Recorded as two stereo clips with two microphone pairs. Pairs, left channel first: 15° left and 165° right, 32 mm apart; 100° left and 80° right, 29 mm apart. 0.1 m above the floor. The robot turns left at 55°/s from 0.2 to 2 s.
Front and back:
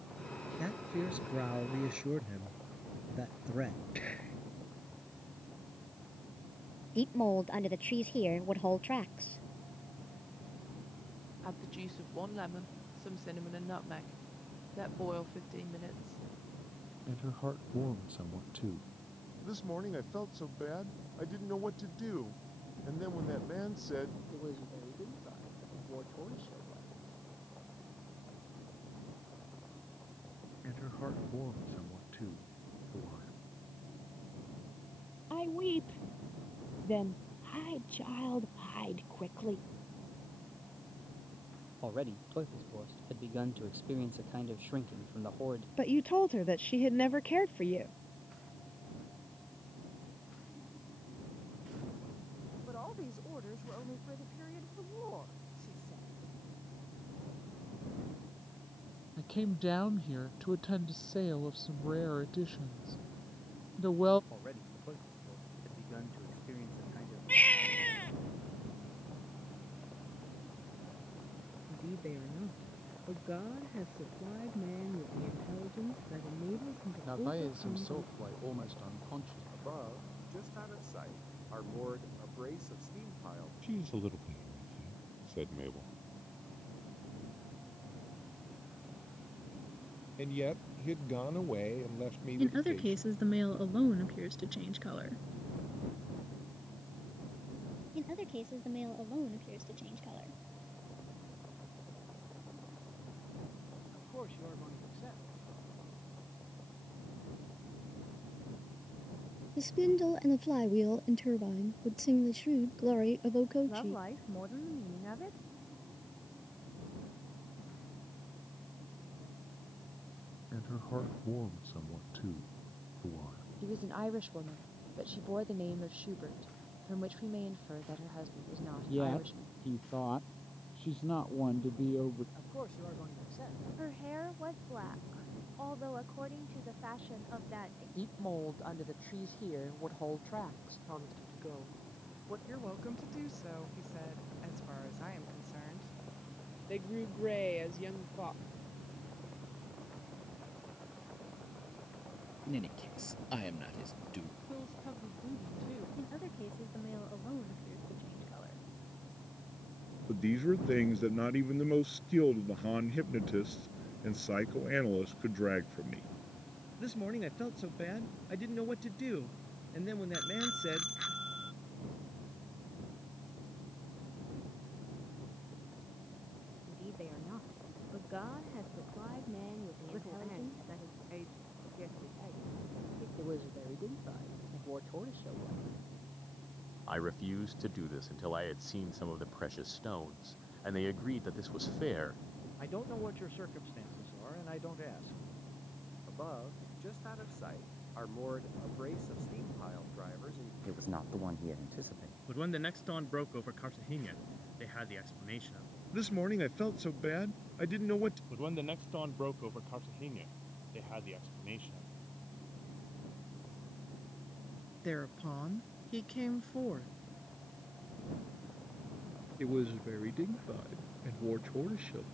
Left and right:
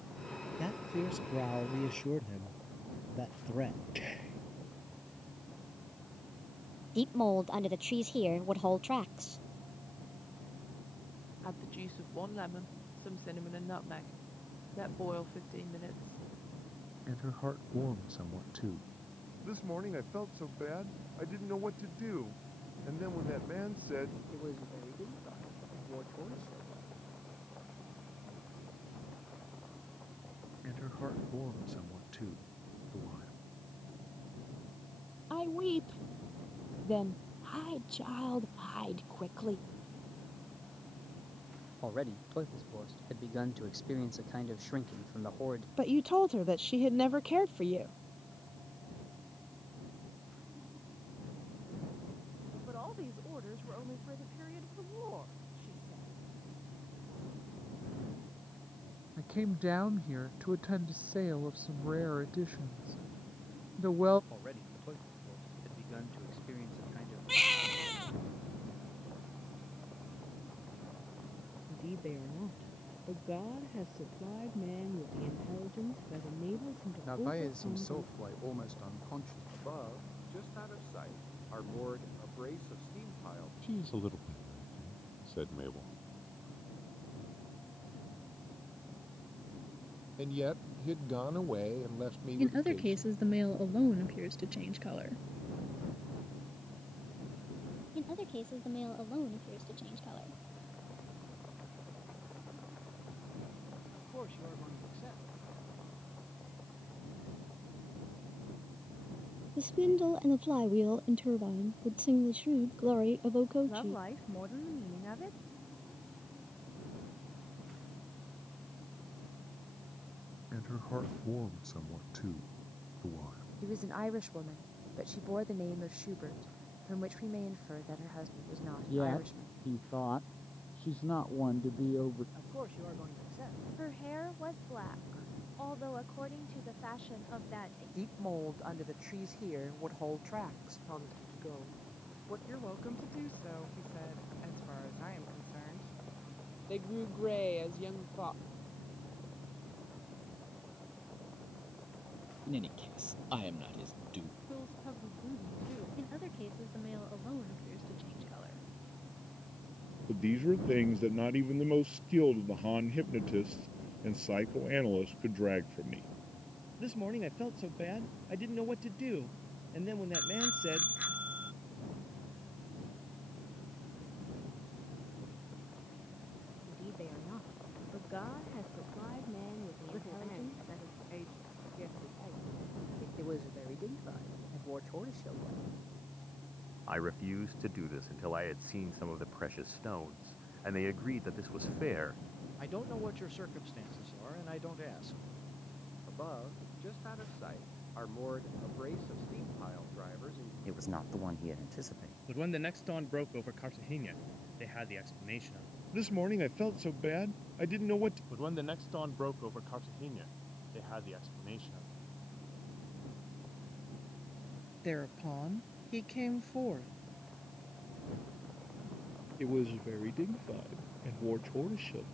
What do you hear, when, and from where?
0.6 s a man speaking: 130° right; by 3.8 s 155° left
4.0 s whispering: 5° right
7.0 s a woman speaking: 5° right
11.4 s a woman speaking: 115° left
17.1 s a man speaking: 120° right
19.4 s a man speaking: 75° right
24.3 s a man speaking: 60° left
30.6 s a man speaking: 20° left
35.3 s a woman speaking: 35° left
41.8 s a man speaking: 165° right
45.8 s a woman speaking: 15° right
52.7 s a woman speaking: 50° right
59.2 s a woman speaking: 60° right
64.3 s a man speaking: 35° left
67.3 s a baby crying: straight ahead
71.7 s a woman speaking: 145° right
77.0 s a man speaking: 150° left
79.5 s a man speaking: 135° left
83.6 s a man speaking: 135° left
90.2 s a man speaking: 30° right
92.4 s a woman speaking: 105° right
98.0 s a woman speaking: 145° left
103.9 s a man speaking: 65° left
109.6 s a woman speaking: 65° right
113.7 s a woman speaking: 65° left
120.5 s a man speaking: 25° left
123.6 s a woman speaking: 125° right
128.9 s a woman speaking: 80° left
132.3 s a man speaking: 35° right
133.8 s a woman speaking: 150° left
137.9 s a woman speaking: 20° right
140.9 s a woman speaking: 120° left
142.5 s a woman speaking: 105° left
146.7 s a woman speaking: 75° left
152.5 s a man speaking: 50° right
154.5 s a woman speaking: 80° left
156.0 s a woman speaking: 15° left
160.1 s a man speaking: 80° right
166.8 s a man speaking: 60° right
170.1 s a bicycle bell: 95° right
176.7 s a woman speaking: 135° left
179.9 s a woman speaking: 140° left
183.2 s a man speaking: 170° right
186.9 s a man speaking: 75° right
192.6 s a man speaking: 15° left
196.1 s a man speaking: 85° left
200.7 s a man speaking: 160° right
202.3 s a man speaking: 5° right
205.9 s a man speaking: 65° right
208.3 s a man speaking: 130° right
214.8 s a woman speaking: 45° left
219.4 s a man speaking: 160° right